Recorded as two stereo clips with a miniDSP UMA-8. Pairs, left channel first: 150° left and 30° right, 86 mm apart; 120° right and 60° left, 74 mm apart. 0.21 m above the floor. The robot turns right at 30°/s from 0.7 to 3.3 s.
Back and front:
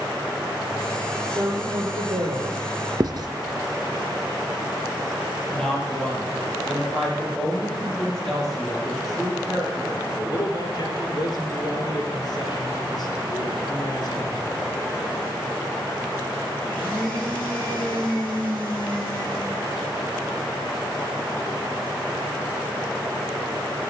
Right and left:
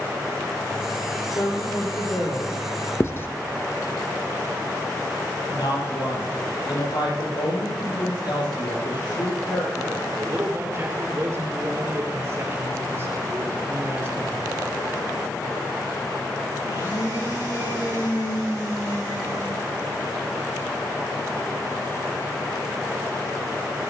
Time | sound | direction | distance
1.2 | a woman speaking | 80° right | 3.5 m
3.0 | writing | 70° right | 0.6 m
5.5 | a woman speaking | 125° right | 5.5 m
10.2 | a man speaking | 110° left | 3.5 m
16.6 | a blender | 135° right | 6.5 m